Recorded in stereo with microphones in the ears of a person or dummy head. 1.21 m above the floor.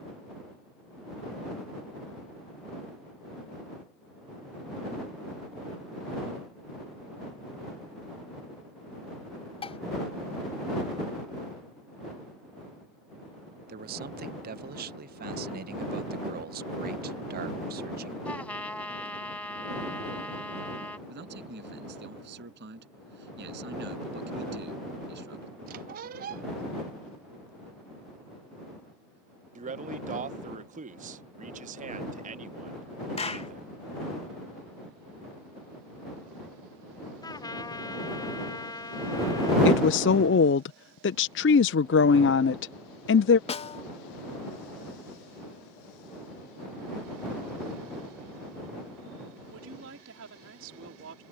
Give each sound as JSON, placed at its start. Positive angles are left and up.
{"t": 9.6, "sound": "dishes clattering", "side_deg": 35}
{"t": 13.7, "sound": "a man speaking", "side_deg": -40}
{"t": 18.2, "sound": "a trumpet", "side_deg": 0}
{"t": 21.1, "sound": "a man speaking", "side_deg": -70}
{"t": 25.7, "sound": "a squeak", "side_deg": -55}
{"t": 29.6, "sound": "a man speaking", "side_deg": -30}
{"t": 33.2, "sound": "a clap", "side_deg": 35}
{"t": 37.2, "sound": "a trumpet", "side_deg": 25}
{"t": 39.6, "sound": "a woman speaking", "side_deg": 55}
{"t": 43.5, "sound": "a snare drum", "side_deg": 35}
{"t": 49.5, "sound": "a woman speaking", "side_deg": -80}